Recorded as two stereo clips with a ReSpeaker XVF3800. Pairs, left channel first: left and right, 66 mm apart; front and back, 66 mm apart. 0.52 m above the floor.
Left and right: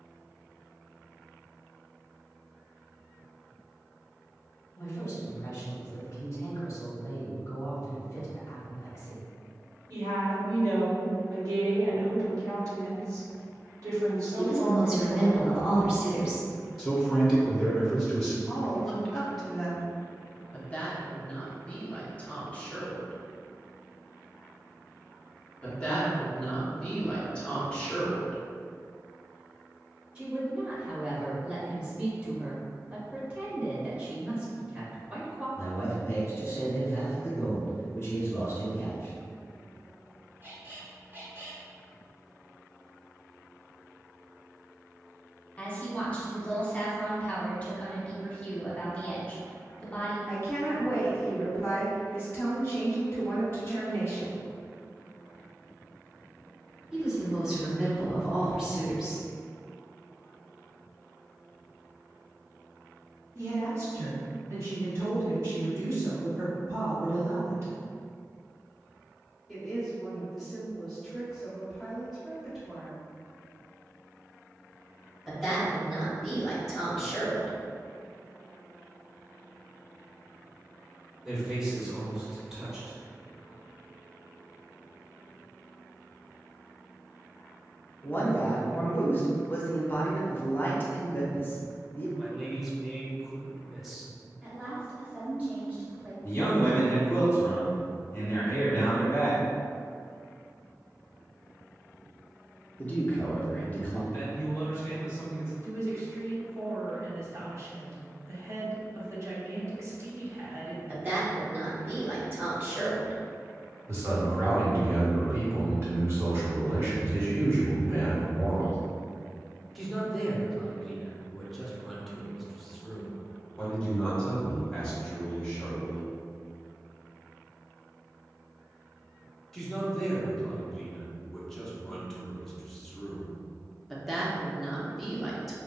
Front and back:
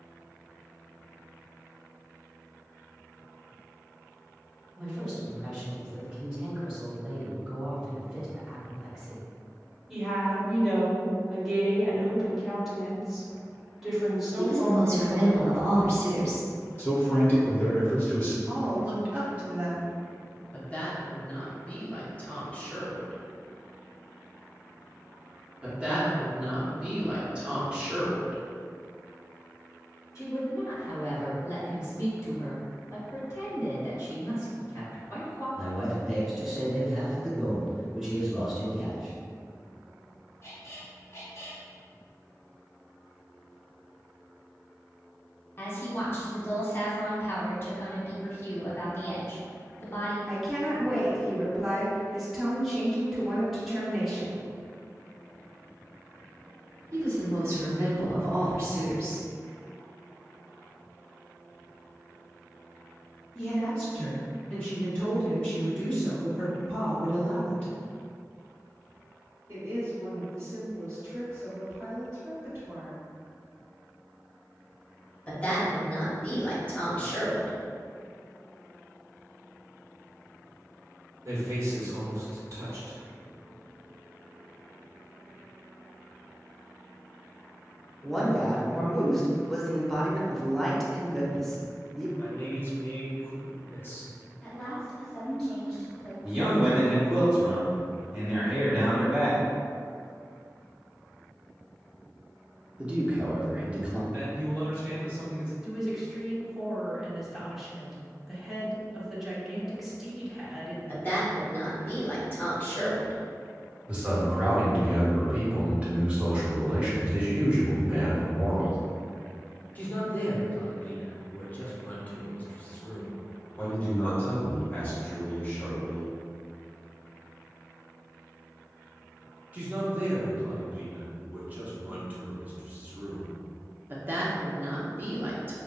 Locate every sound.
4.8 s a woman speaking: 95° left, 0.9 m
9.9 s a woman speaking: 95° right, 1.8 m
14.4 s a woman speaking: 160° right, 0.9 m
16.8 s a man speaking: 5° right, 0.8 m
18.5 s a woman speaking: 170° left, 0.6 m
20.5 s a woman speaking: 40° left, 0.9 m
25.6 s a woman speaking: 135° left, 1.0 m
30.1 s a woman speaking: 30° right, 1.9 m
35.6 s a man speaking: 105° left, 1.7 m
40.4 s a squeak: 40° right, 0.8 m
45.6 s a woman speaking: 25° left, 0.8 m
50.3 s a woman speaking: 95° left, 1.5 m
56.9 s a woman speaking: 170° right, 1.5 m
63.4 s a woman speaking: 65° right, 1.9 m
69.5 s a woman speaking: 175° left, 1.6 m
75.3 s a woman speaking: 15° right, 1.2 m
81.2 s a man speaking: 175° right, 1.5 m
88.0 s a man speaking: 80° left, 0.7 m
92.2 s a man speaking: 10° right, 0.8 m
94.4 s a woman speaking: 65° right, 0.8 m
96.2 s a man speaking: 120° left, 1.7 m
102.8 s a man speaking: 125° left, 0.7 m
104.1 s a man speaking: 125° left, 1.2 m
105.6 s a woman speaking: 95° right, 1.0 m
110.9 s a woman speaking: 45° right, 1.3 m
113.9 s a man speaking: 115° right, 1.3 m
119.8 s a man speaking: straight ahead, 0.7 m
123.6 s a man speaking: 20° left, 1.1 m
129.5 s a man speaking: 170° left, 0.7 m
133.9 s a woman speaking: straight behind, 0.7 m